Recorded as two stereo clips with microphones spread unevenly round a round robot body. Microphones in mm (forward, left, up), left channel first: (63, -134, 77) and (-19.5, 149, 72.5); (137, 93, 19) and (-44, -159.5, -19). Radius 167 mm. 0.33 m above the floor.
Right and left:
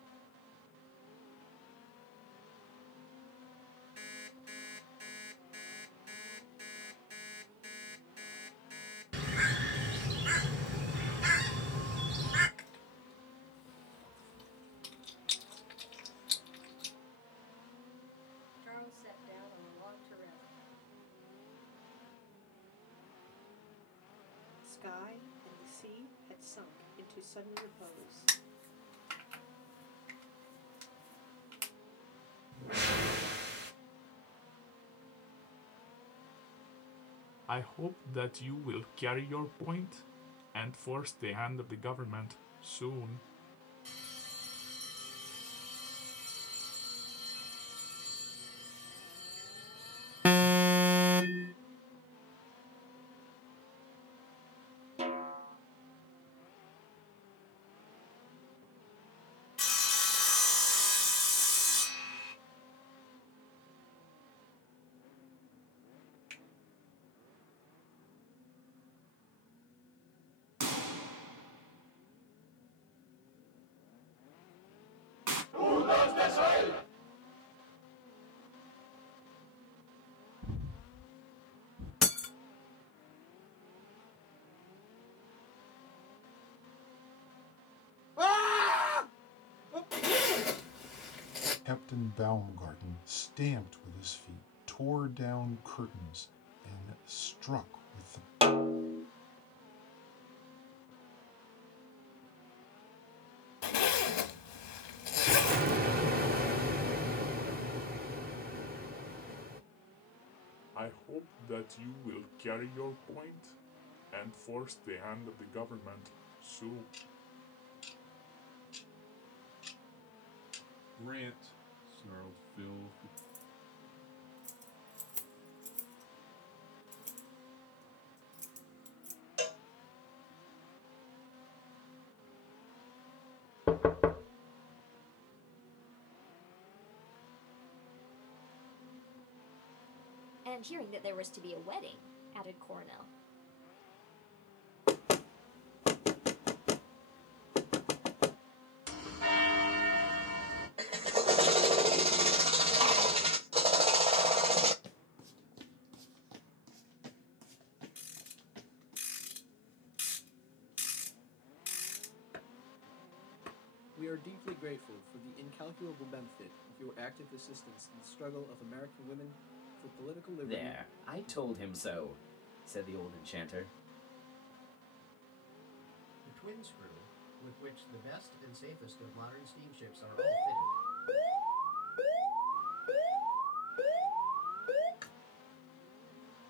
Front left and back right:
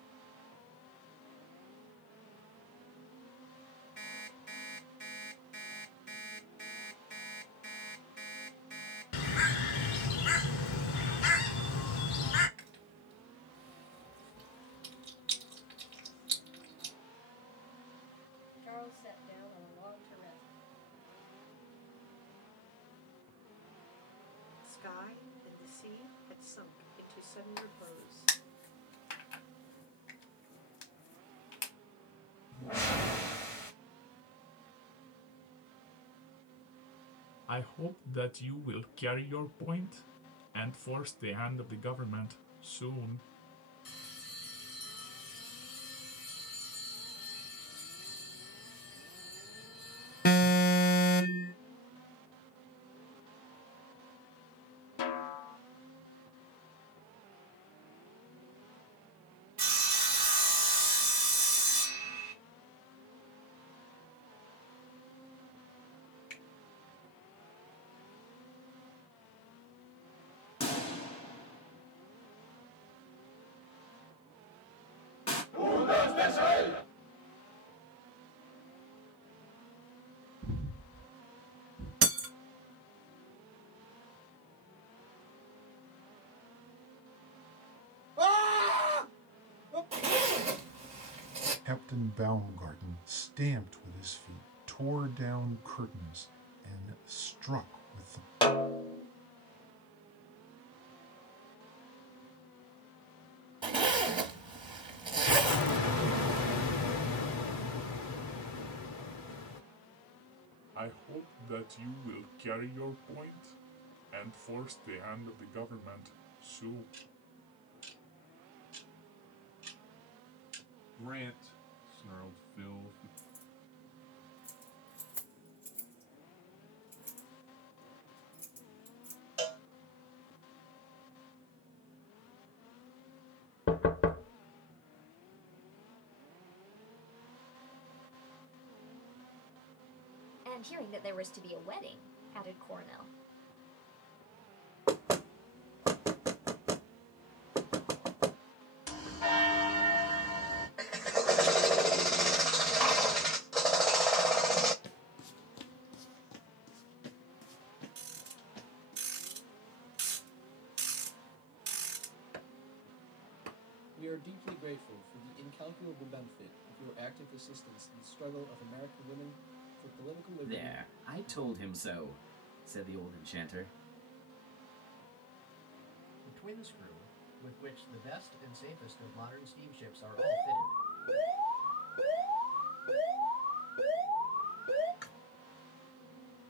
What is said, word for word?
Charles sat down on a log to rest. The sky and the sea had sunk into sudden repose. I hope that you will carry your point and force the hand of the government soon. Captain Baumgarten stamped with his feet, tore down curtains, and struck with the... I hope that you will carry your point and force the hand of the government soon. Grant, snarled Phil. And hearing that there was to be a wedding, added Cornell. We are deeply grateful for the incalculable benefit of your active assistance in the struggle of American women for political liberty. There, I told him so, said the old enchanter. The Twins crew, with which the best and safest of modern steamships are all fitted.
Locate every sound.
4.0 s an alarm clock: 145° left, 1.8 m
9.1 s a bird: 50° left, 0.8 m
12.6 s chewing: 165° right, 2 m
18.6 s a woman speaking: 120° left, 1.6 m
24.6 s a woman speaking: 100° left, 1.3 m
27.6 s a crack: 80° left, 1.4 m
32.5 s a whoosh: 140° left, 1.0 m
37.5 s a woman speaking: 25° left, 1.3 m
43.9 s a bell: 55° left, 1.4 m
50.2 s an alarm: 35° left, 0.5 m
55.0 s a snare drum: 40° left, 0.5 m
59.6 s sawing: 165° right, 1.7 m
66.3 s a finger snap: 115° left, 3 m
70.6 s a pop: 130° left, 1.2 m
75.5 s a shout: 110° left, 2.5 m
80.4 s breathing: 125° left, 3 m
82.0 s breaking glass: 165° right, 1.7 m
88.2 s a scream: 175° right, 1.1 m
89.9 s a zipper: 165° right, 1.7 m
91.7 s a man speaking: 95° right, 1.3 m
98.4 s a snare drum: 120° left, 0.9 m
103.6 s a zipper: 55° right, 0.9 m
105.3 s an explosion: 65° left, 1.0 m
110.8 s a woman speaking: 150° right, 1.5 m
116.9 s ticking: 165° right, 1.9 m
121.0 s a man speaking: 140° left, 2.5 m
123.2 s keys jangling: 145° left, 1.0 m
129.4 s a cowbell: 155° left, 2.5 m
133.7 s knocking: 10° left, 0.7 m
140.4 s a woman speaking: 150° left, 1.0 m
144.9 s knocking: 90° right, 0.6 m
148.9 s a bell: 125° left, 2.5 m
150.8 s a drill: 155° left, 0.6 m
154.8 s footsteps: straight ahead, 0.6 m; by 158.9 s 120° left, 2 m
157.9 s a rattle: 170° right, 1.8 m
162.3 s chopping: 170° right, 1.4 m
164.0 s a man speaking: 150° right, 1.0 m
170.4 s a man speaking: 165° right, 1.9 m
176.2 s a man speaking: 145° left, 2.5 m
180.2 s an alarm: 120° left, 2.5 m
185.0 s chewing: 60° left, 1.5 m